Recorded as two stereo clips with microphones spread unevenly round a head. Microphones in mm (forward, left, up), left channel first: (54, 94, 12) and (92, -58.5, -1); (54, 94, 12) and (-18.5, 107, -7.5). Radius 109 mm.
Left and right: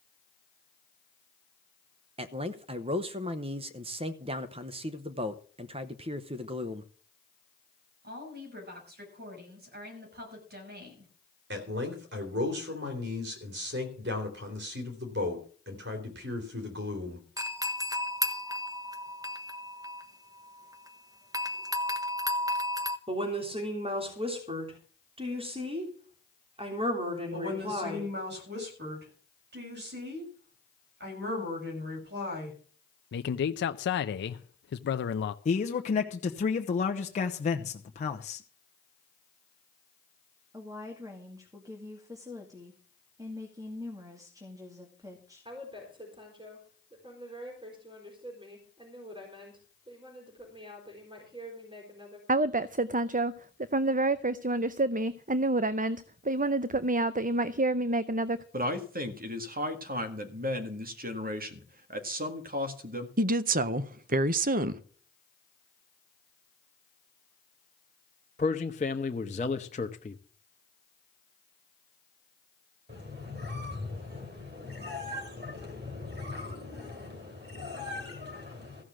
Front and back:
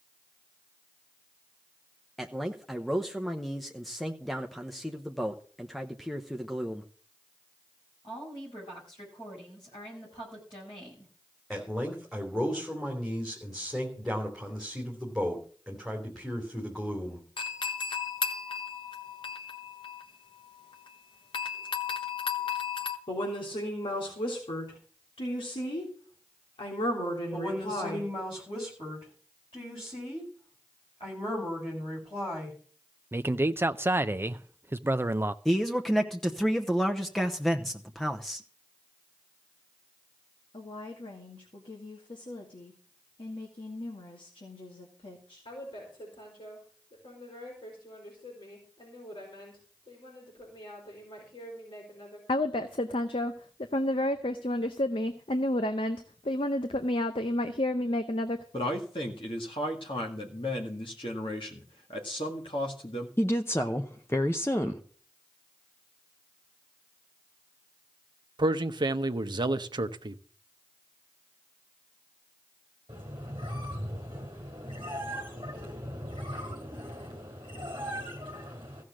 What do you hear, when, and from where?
2.2 s a man speaking: 115° right, 0.7 m
8.0 s a woman speaking: 65° right, 6.5 m
11.5 s a man speaking: 100° right, 3 m
17.4 s a doorbell: 15° right, 1.4 m
23.1 s a woman speaking: 25° right, 3 m
27.3 s a woman speaking: 75° right, 7 m
33.1 s a man speaking: 115° left, 0.5 m
35.5 s a man speaking: 90° left, 0.9 m
40.5 s a woman speaking: 10° right, 2.5 m
45.5 s a woman speaking: 20° right, 5 m
52.3 s a woman speaking: 40° right, 0.6 m
58.5 s a man speaking: 55° right, 1.8 m
63.2 s a woman speaking: 90° right, 0.5 m
68.4 s a man speaking: 165° left, 0.8 m
72.9 s a squeak: 125° right, 1.8 m